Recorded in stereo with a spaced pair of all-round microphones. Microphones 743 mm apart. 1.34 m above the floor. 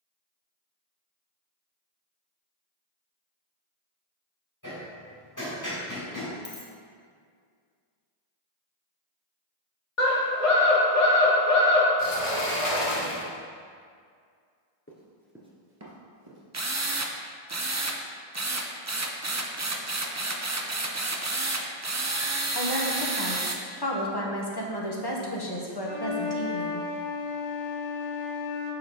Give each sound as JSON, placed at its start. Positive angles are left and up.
{"t": 4.6, "sound": "hammering", "side_deg": 25, "distance_m": 2.5}
{"t": 6.5, "sound": "a dropped coin", "side_deg": 15, "distance_m": 0.8}
{"t": 10.0, "sound": "a scream", "side_deg": 45, "distance_m": 1.3}
{"t": 12.0, "sound": "a sliding door", "side_deg": 45, "distance_m": 1.3}
{"t": 14.9, "sound": "running footsteps", "side_deg": 20, "distance_m": 1.4}
{"t": 16.5, "sound": "a drill", "side_deg": -25, "distance_m": 0.5}
{"t": 22.6, "sound": "a woman speaking", "side_deg": 35, "distance_m": 1.2}
{"t": 25.8, "sound": "a flute", "side_deg": 45, "distance_m": 0.9}